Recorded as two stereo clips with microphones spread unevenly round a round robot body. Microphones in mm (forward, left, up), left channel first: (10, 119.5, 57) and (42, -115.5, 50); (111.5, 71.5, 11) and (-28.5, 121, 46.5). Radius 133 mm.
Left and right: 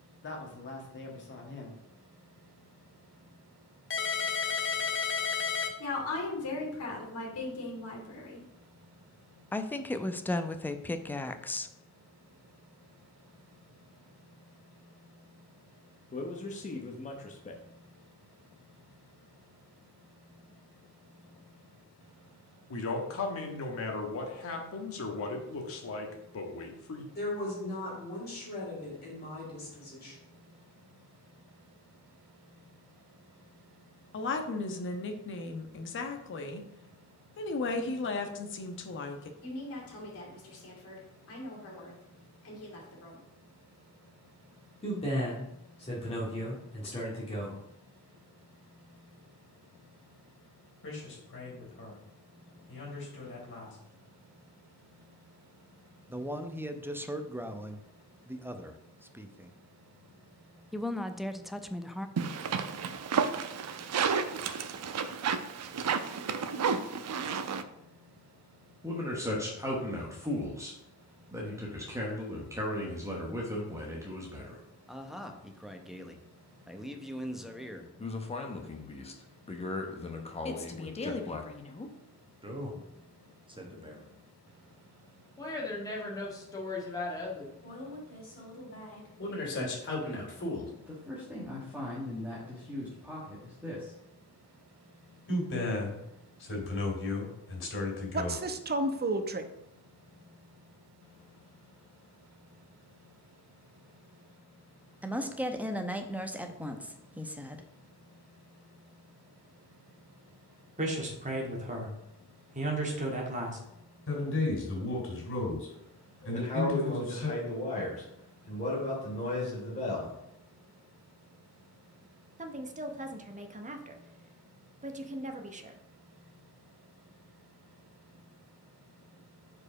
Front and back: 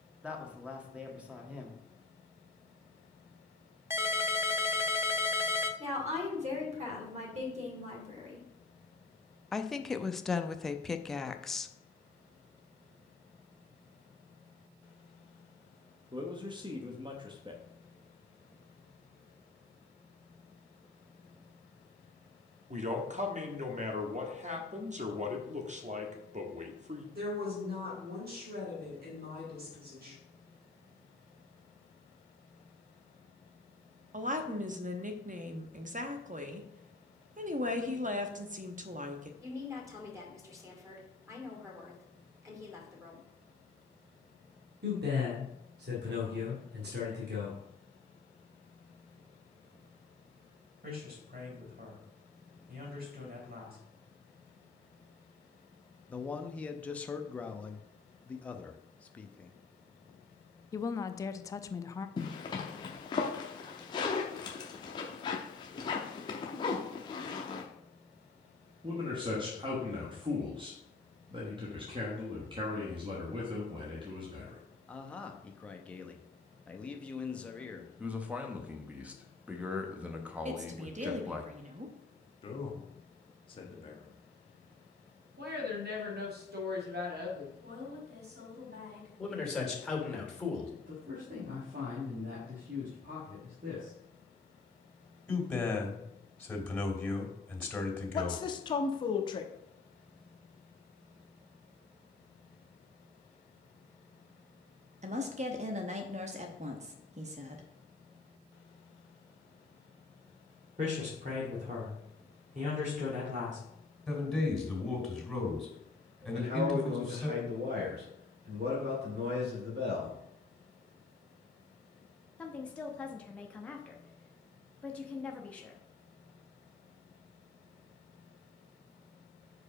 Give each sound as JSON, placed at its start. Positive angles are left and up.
{"t": 0.2, "sound": "a woman speaking", "azimuth_deg": 70, "distance_m": 1.7}
{"t": 3.9, "sound": "a ringtone", "azimuth_deg": 80, "distance_m": 0.8}
{"t": 5.8, "sound": "a woman speaking", "azimuth_deg": 115, "distance_m": 2.5}
{"t": 9.5, "sound": "a woman speaking", "azimuth_deg": 25, "distance_m": 0.5}
{"t": 16.1, "sound": "a man speaking", "azimuth_deg": 105, "distance_m": 0.8}
{"t": 22.7, "sound": "a man speaking", "azimuth_deg": 115, "distance_m": 1.3}
{"t": 27.1, "sound": "a woman speaking", "azimuth_deg": 150, "distance_m": 3.0}
{"t": 34.1, "sound": "a woman speaking", "azimuth_deg": 125, "distance_m": 0.9}
{"t": 39.4, "sound": "a woman speaking", "azimuth_deg": 85, "distance_m": 2.5}
{"t": 44.8, "sound": "a man speaking", "azimuth_deg": 165, "distance_m": 1.6}
{"t": 50.8, "sound": "a man speaking", "azimuth_deg": 140, "distance_m": 3.0}
{"t": 56.1, "sound": "a man speaking", "azimuth_deg": -20, "distance_m": 0.6}
{"t": 60.7, "sound": "a woman speaking", "azimuth_deg": 5, "distance_m": 0.5}
{"t": 62.2, "sound": "a zipper", "azimuth_deg": -80, "distance_m": 0.5}
{"t": 68.8, "sound": "a man speaking", "azimuth_deg": -145, "distance_m": 1.1}
{"t": 74.9, "sound": "a man speaking", "azimuth_deg": 0, "distance_m": 0.8}
{"t": 78.0, "sound": "a man speaking", "azimuth_deg": 60, "distance_m": 1.0}
{"t": 80.5, "sound": "a woman speaking", "azimuth_deg": 145, "distance_m": 0.9}
{"t": 82.4, "sound": "a man speaking", "azimuth_deg": -20, "distance_m": 1.4}
{"t": 85.4, "sound": "a woman speaking", "azimuth_deg": 175, "distance_m": 1.5}
{"t": 87.6, "sound": "a woman speaking", "azimuth_deg": 155, "distance_m": 3.5}
{"t": 89.2, "sound": "a man speaking", "azimuth_deg": 60, "distance_m": 2.5}
{"t": 90.8, "sound": "a man speaking", "azimuth_deg": -165, "distance_m": 1.3}
{"t": 95.3, "sound": "a man speaking", "azimuth_deg": 65, "distance_m": 3.0}
{"t": 98.1, "sound": "a woman speaking", "azimuth_deg": -50, "distance_m": 0.7}
{"t": 105.0, "sound": "a woman speaking", "azimuth_deg": -160, "distance_m": 0.6}
{"t": 110.8, "sound": "a man speaking", "azimuth_deg": -140, "distance_m": 1.6}
{"t": 114.1, "sound": "a man speaking", "azimuth_deg": 65, "distance_m": 3.0}
{"t": 116.3, "sound": "a man speaking", "azimuth_deg": 160, "distance_m": 2.0}
{"t": 122.4, "sound": "a woman speaking", "azimuth_deg": -70, "distance_m": 0.8}